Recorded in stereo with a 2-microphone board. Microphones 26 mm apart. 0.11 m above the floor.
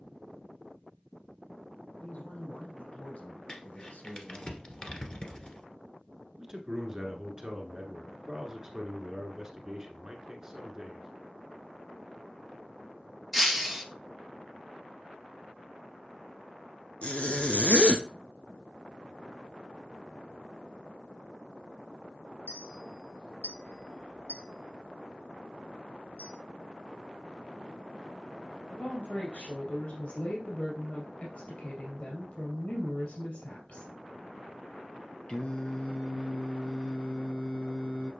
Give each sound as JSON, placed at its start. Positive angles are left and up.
{"t": 2.0, "sound": "a man speaking", "side_deg": 65, "distance_m": 5.0}
{"t": 3.5, "sound": "crumpling", "side_deg": 30, "distance_m": 1.4}
{"t": 6.4, "sound": "a man speaking", "side_deg": -20, "distance_m": 1.5}
{"t": 13.3, "sound": "breaking glass", "side_deg": 0, "distance_m": 1.2}
{"t": 17.0, "sound": "a zipper", "side_deg": 50, "distance_m": 1.1}
{"t": 22.5, "sound": "a clink", "side_deg": 55, "distance_m": 1.4}
{"t": 28.7, "sound": "a woman speaking", "side_deg": 55, "distance_m": 2.5}
{"t": 35.3, "sound": "singing", "side_deg": 35, "distance_m": 0.7}